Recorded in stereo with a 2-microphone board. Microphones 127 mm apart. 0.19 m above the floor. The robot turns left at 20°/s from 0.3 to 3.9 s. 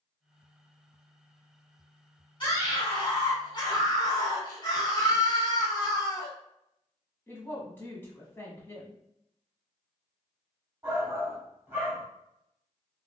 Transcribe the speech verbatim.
It won't do to offend him.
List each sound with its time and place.
2.4 s a scream: 85° left, 1.5 m; by 6.3 s 55° left, 1.5 m
7.3 s a woman speaking: 20° left (ahead or behind), 1.0 m
10.8 s a shout: 20° right (ahead or behind), 1.0 m